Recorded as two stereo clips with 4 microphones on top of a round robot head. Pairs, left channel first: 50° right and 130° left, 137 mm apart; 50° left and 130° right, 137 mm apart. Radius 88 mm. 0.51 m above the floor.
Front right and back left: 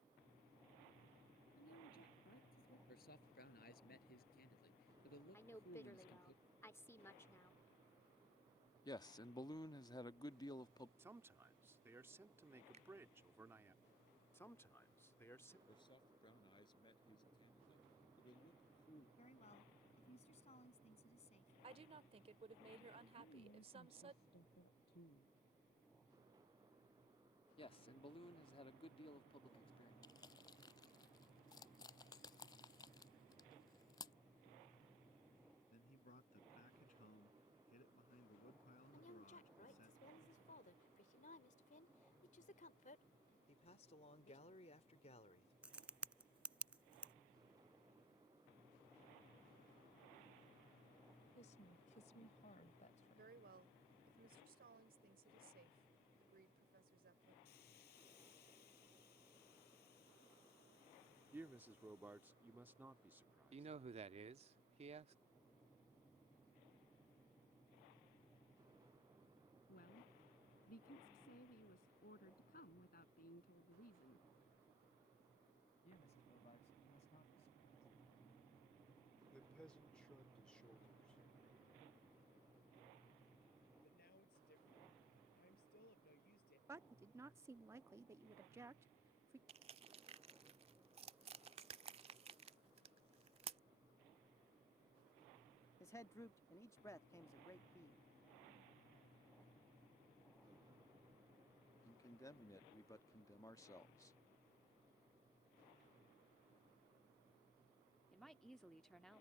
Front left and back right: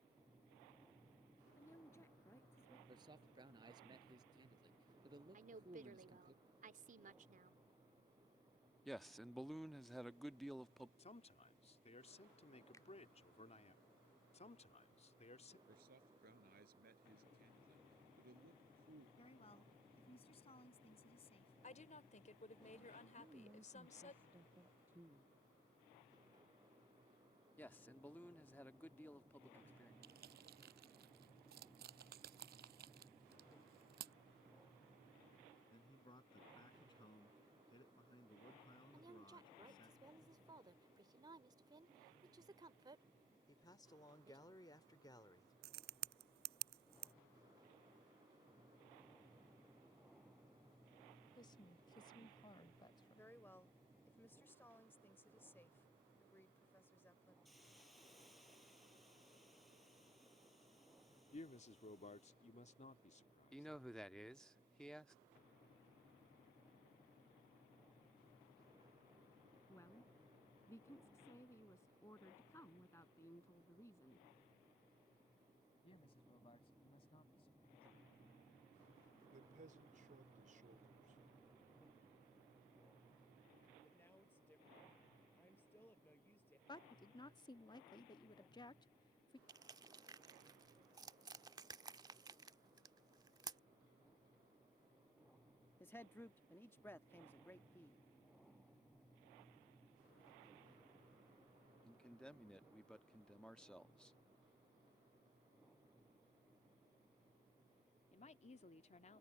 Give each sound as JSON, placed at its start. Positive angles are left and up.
{"t": 1.6, "sound": "a woman speaking", "azimuth_deg": -25}
{"t": 2.9, "sound": "a man speaking", "azimuth_deg": -70}
{"t": 5.3, "sound": "a woman speaking", "azimuth_deg": -120}
{"t": 8.8, "sound": "a man speaking", "azimuth_deg": -40}
{"t": 11.0, "sound": "a man speaking", "azimuth_deg": 65}
{"t": 12.7, "sound": "a finger snap", "azimuth_deg": 110}
{"t": 14.3, "sound": "a man speaking", "azimuth_deg": 20}
{"t": 15.7, "sound": "a man speaking", "azimuth_deg": -110}
{"t": 19.2, "sound": "a woman speaking", "azimuth_deg": 0}
{"t": 21.6, "sound": "a woman speaking", "azimuth_deg": 85}
{"t": 23.2, "sound": "a woman speaking", "azimuth_deg": -55}
{"t": 27.6, "sound": "a man speaking", "azimuth_deg": -20}
{"t": 30.0, "sound": "crushing", "azimuth_deg": -115}
{"t": 35.7, "sound": "a man speaking", "azimuth_deg": -10}
{"t": 38.9, "sound": "a woman speaking", "azimuth_deg": -70}
{"t": 43.5, "sound": "a man speaking", "azimuth_deg": -10}
{"t": 45.6, "sound": "a crack", "azimuth_deg": -145}
{"t": 51.4, "sound": "a woman speaking", "azimuth_deg": -10}
{"t": 53.2, "sound": "a woman speaking", "azimuth_deg": 125}
{"t": 57.5, "sound": "a hiss", "azimuth_deg": -40}
{"t": 61.3, "sound": "a man speaking", "azimuth_deg": 55}
{"t": 63.5, "sound": "a man speaking", "azimuth_deg": 135}
{"t": 69.7, "sound": "a woman speaking", "azimuth_deg": -25}
{"t": 75.8, "sound": "a man speaking", "azimuth_deg": -5}
{"t": 79.3, "sound": "a man speaking", "azimuth_deg": -130}
{"t": 83.8, "sound": "a woman speaking", "azimuth_deg": -30}
{"t": 86.7, "sound": "a woman speaking", "azimuth_deg": 75}
{"t": 89.5, "sound": "crushing", "azimuth_deg": 170}
{"t": 95.8, "sound": "a man speaking", "azimuth_deg": -10}
{"t": 101.8, "sound": "a man speaking", "azimuth_deg": -25}
{"t": 108.1, "sound": "a woman speaking", "azimuth_deg": 35}